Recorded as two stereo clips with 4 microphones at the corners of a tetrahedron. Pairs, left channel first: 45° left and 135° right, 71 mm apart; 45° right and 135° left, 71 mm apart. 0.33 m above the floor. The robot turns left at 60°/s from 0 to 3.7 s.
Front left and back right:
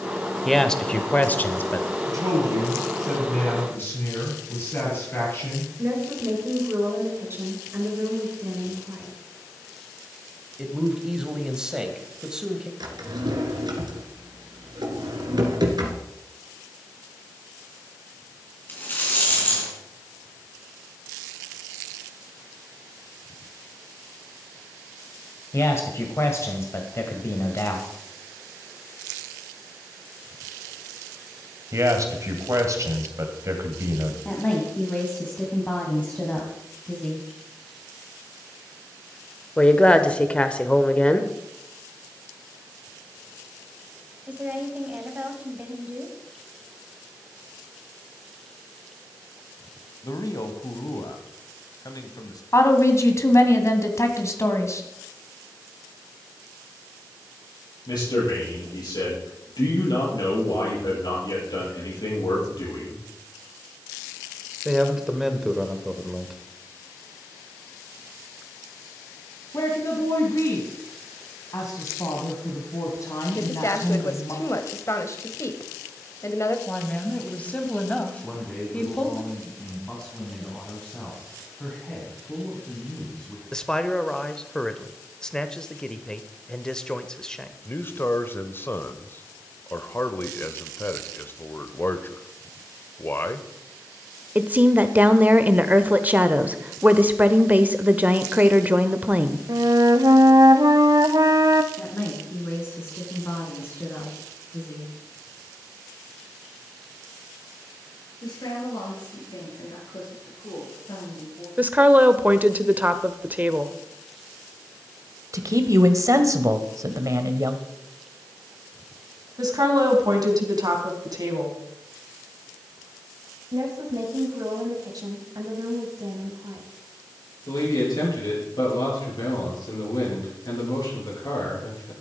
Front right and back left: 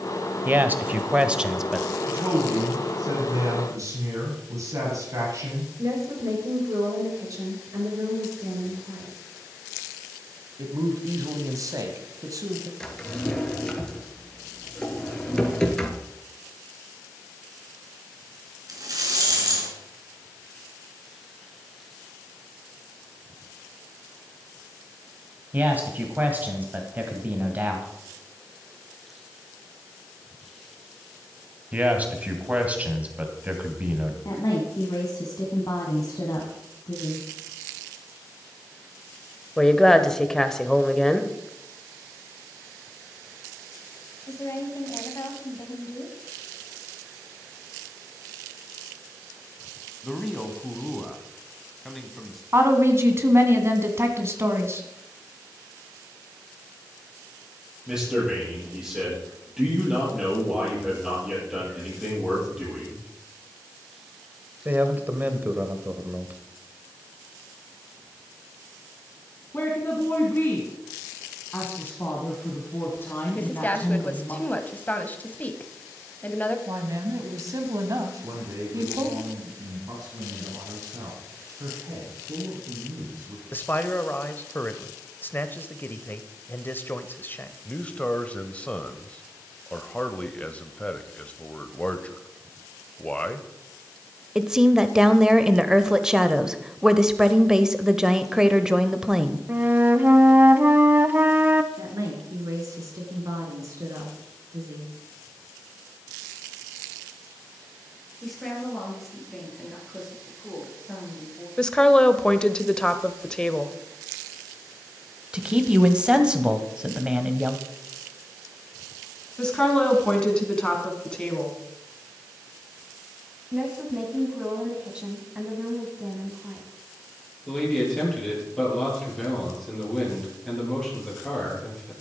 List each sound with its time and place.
0.5 s a man speaking: 130° left, 1.0 m; by 2.0 s 40° left, 1.0 m
2.1 s a man speaking: 160° right, 9 m; by 5.7 s 100° left, 9 m
5.8 s a woman speaking: 170° left, 5 m
10.6 s a man speaking: 145° left, 1.8 m
12.8 s a drawer: 125° right, 1.9 m
18.7 s a rattle: 110° left, 3.5 m
25.5 s a man speaking: 80° left, 1.9 m
31.7 s a man speaking: 160° right, 2.5 m
34.2 s a woman speaking: 20° right, 2.5 m
39.6 s a woman speaking: 20° left, 1.1 m
44.3 s a woman speaking: 70° right, 2.5 m
50.0 s a man speaking: 45° left, 1.8 m
52.5 s a woman speaking: 85° left, 2 m
57.9 s a man speaking: 55° left, 8.5 m
64.7 s a man speaking: 145° left, 1.5 m
69.5 s a woman speaking: 15° left, 2 m
73.3 s a woman speaking: 15° left, 1.4 m
76.7 s a woman speaking: 110° left, 2 m
78.2 s a man speaking: 115° left, 3.5 m
83.5 s a man speaking: 25° right, 1.1 m
87.7 s a man speaking: 15° left, 1.1 m
94.3 s a woman speaking: 155° right, 0.9 m
99.5 s a flute: 160° right, 0.7 m
101.8 s a woman speaking: 100° left, 4.5 m
108.2 s a woman speaking: 45° left, 6 m
111.6 s a woman speaking: 105° right, 0.9 m
115.3 s a man speaking: 150° right, 1.4 m
119.4 s a woman speaking: 120° right, 3 m
123.5 s a woman speaking: 150° right, 2 m
127.5 s a man speaking: 35° left, 7 m